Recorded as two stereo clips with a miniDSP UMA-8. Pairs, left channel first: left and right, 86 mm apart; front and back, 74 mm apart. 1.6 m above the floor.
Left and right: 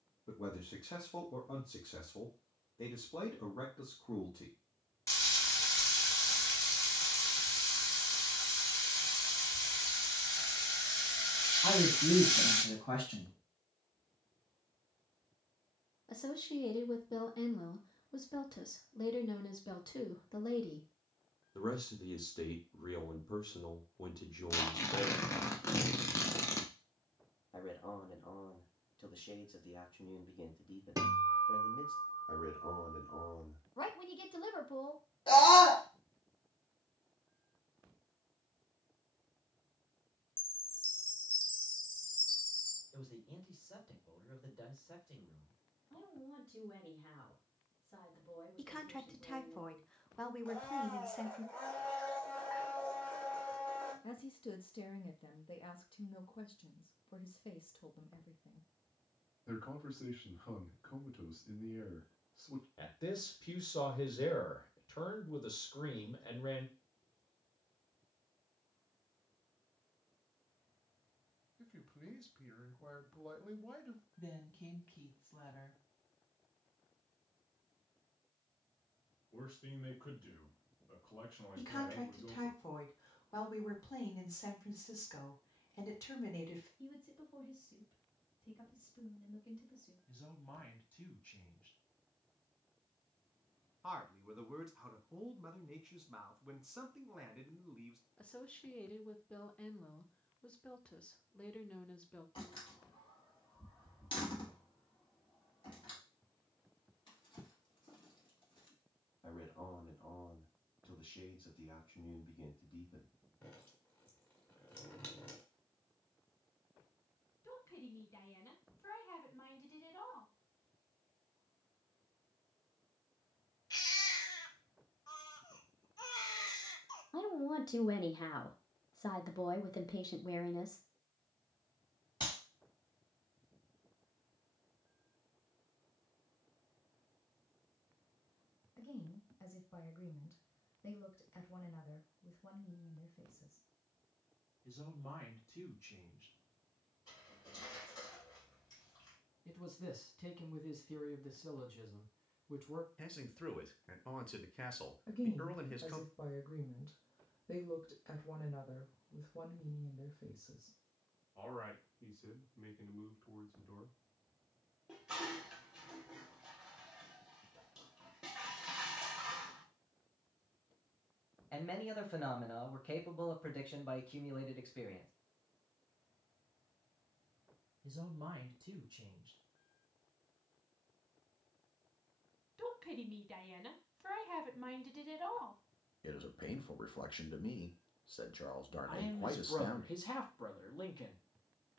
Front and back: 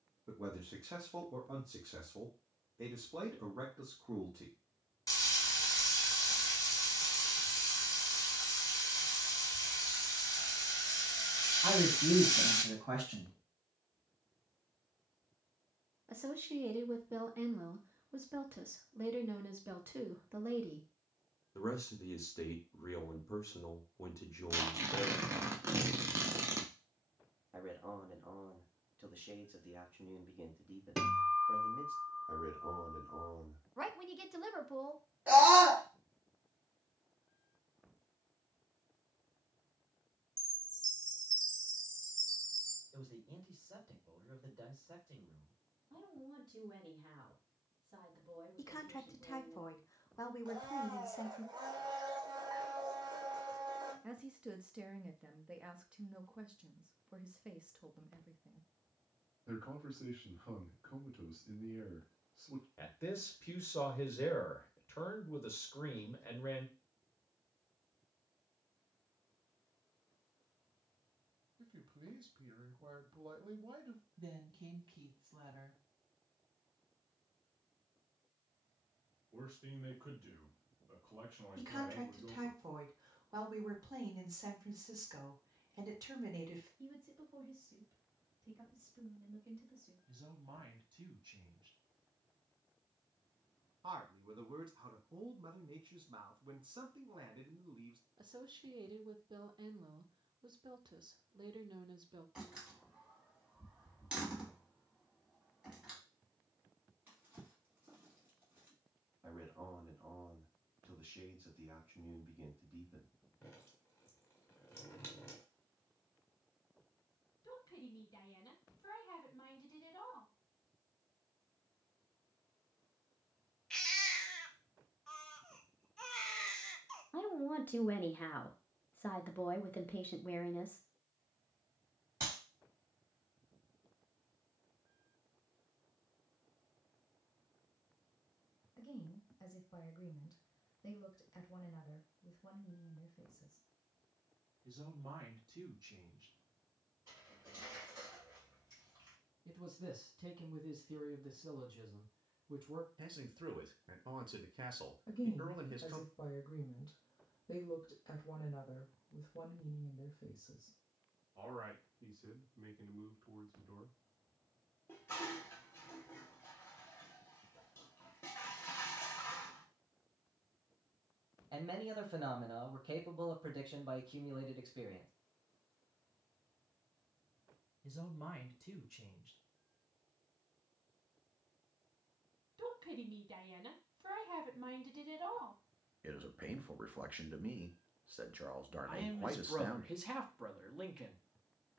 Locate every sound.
0.3 s a man speaking: 130° left, 0.9 m
5.1 s frying: 35° left, 1.1 m
11.6 s a man speaking: 115° left, 1.7 m
16.1 s a woman speaking: 120° left, 0.8 m
21.6 s a man speaking: 50° left, 0.8 m
24.5 s tearing paper: 135° left, 0.6 m
27.5 s a man speaking: 115° left, 0.9 m
31.0 s a guitar: 90° right, 0.6 m
32.3 s a man speaking: 140° left, 1.0 m
33.8 s a woman speaking: 90° left, 0.6 m
35.3 s a scream: 110° left, 1.2 m
40.4 s a chime: 85° left, 0.7 m
42.9 s a man speaking: 135° left, 2.5 m
45.9 s a woman speaking: 150° left, 2 m
48.6 s a woman speaking: 10° left, 0.5 m
50.5 s a blender: 165° left, 0.8 m
54.0 s a woman speaking: 105° left, 0.6 m
59.5 s a man speaking: 135° left, 2.5 m
62.8 s a man speaking: 55° left, 1.0 m
71.6 s a man speaking: 175° left, 0.9 m
74.2 s a woman speaking: 160° left, 1.6 m
79.3 s a man speaking: 120° left, 1.8 m
81.6 s a woman speaking: 140° left, 1.5 m
86.8 s a woman speaking: 130° left, 2.5 m
90.1 s a man speaking: 165° left, 1.3 m
93.8 s a man speaking: 175° right, 1.0 m
98.2 s a woman speaking: 165° left, 0.6 m
102.3 s a door slam: 100° left, 1.6 m
107.1 s a drawer: 115° left, 2 m
109.2 s a man speaking: 115° left, 2 m
113.4 s dripping: 35° left, 1.5 m
117.4 s a woman speaking: 30° left, 1.2 m
123.7 s a baby crying: 75° left, 0.6 m
127.1 s a woman speaking: 60° left, 0.6 m
132.2 s a clap: 125° left, 2.5 m
138.8 s a woman speaking: 30° left, 1.2 m
144.6 s a man speaking: 150° left, 1.7 m
147.1 s cutlery clinking: 130° left, 2.5 m
149.4 s a man speaking: 170° left, 1.3 m
153.0 s a man speaking: 170° left, 0.7 m
155.1 s a woman speaking: 25° left, 0.7 m
161.3 s a man speaking: 150° left, 1.7 m
164.9 s dishes clattering: 15° right, 0.7 m
171.5 s a man speaking: 165° left, 1.2 m
177.8 s a man speaking: 85° right, 0.7 m
182.6 s a woman speaking: 175° right, 0.9 m
186.0 s a man speaking: 110° left, 0.5 m
188.9 s a man speaking: 100° left, 0.8 m